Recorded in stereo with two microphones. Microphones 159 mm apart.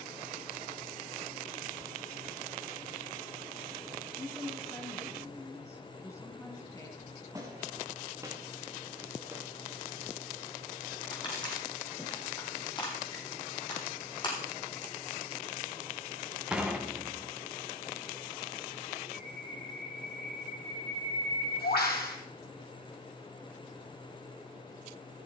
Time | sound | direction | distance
4.2 | a woman speaking | 20° left (ahead or behind) | 3.5 m
7.0 | footsteps | 25° right (ahead or behind) | 3.5 m
11.0 | crushing | 25° left (ahead or behind) | 4.5 m
16.5 | dishes clattering | 5° right (ahead or behind) | 1.7 m
19.1 | a bird | 80° left | 3.5 m